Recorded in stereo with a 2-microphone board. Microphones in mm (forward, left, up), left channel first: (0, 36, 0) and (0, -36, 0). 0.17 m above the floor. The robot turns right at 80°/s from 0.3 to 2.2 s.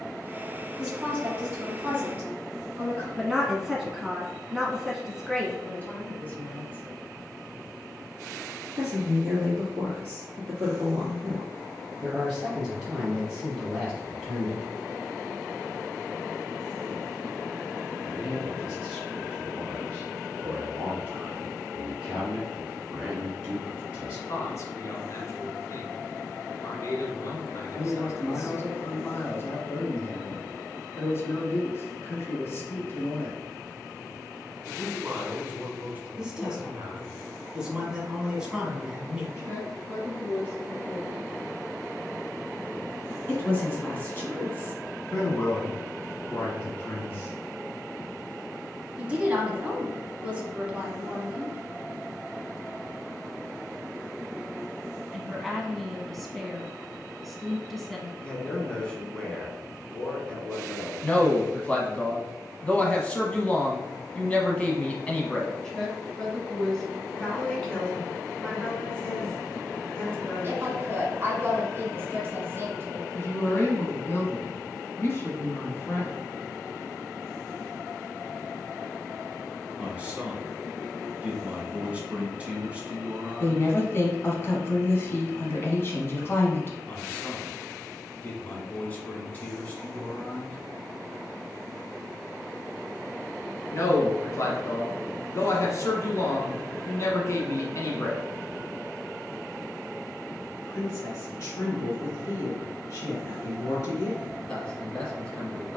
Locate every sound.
0.8 s a woman speaking: 10° right (ahead or behind), 1.6 m; by 3.1 s 25° right (ahead or behind), 1.6 m
3.2 s a woman speaking: 10° right (ahead or behind), 1.3 m
5.7 s a woman speaking: 25° left (ahead or behind), 1.4 m
8.8 s a woman speaking: 25° right (ahead or behind), 1.9 m
12.0 s a man speaking: 5° right (ahead or behind), 1.9 m
18.1 s a man speaking: 15° right (ahead or behind), 1.9 m
24.3 s a man speaking: 45° left (ahead or behind), 1.3 m
27.8 s a man speaking: 35° left (ahead or behind), 1.3 m
34.7 s a man speaking: 20° right (ahead or behind), 1.3 m
36.2 s a man speaking: 10° right (ahead or behind), 1.3 m
39.4 s a woman speaking: 35° left (ahead or behind), 1.7 m
43.3 s a woman speaking: 25° left (ahead or behind), 1.7 m
45.1 s a man speaking: 25° left (ahead or behind), 1.2 m
49.0 s a woman speaking: 20° right (ahead or behind), 1.0 m
55.1 s a woman speaking: centre (ahead or behind), 1.1 m
58.2 s a man speaking: 15° left (ahead or behind), 1.3 m
61.0 s a man speaking: 20° left (ahead or behind), 1.0 m
65.6 s a woman speaking: 5° left (ahead or behind), 2 m
67.1 s a woman speaking: 15° left (ahead or behind), 1.8 m
70.4 s a woman speaking: 30° right (ahead or behind), 1.8 m
73.1 s a woman speaking: 35° left (ahead or behind), 1.5 m
79.8 s a man speaking: 20° right (ahead or behind), 1.1 m
83.4 s a woman speaking: 35° left (ahead or behind), 1.2 m
86.9 s a man speaking: 20° left (ahead or behind), 1.4 m
93.7 s a man speaking: 45° left (ahead or behind), 1.3 m
100.5 s a woman speaking: 40° left (ahead or behind), 2 m
104.5 s a man speaking: 15° left (ahead or behind), 1.1 m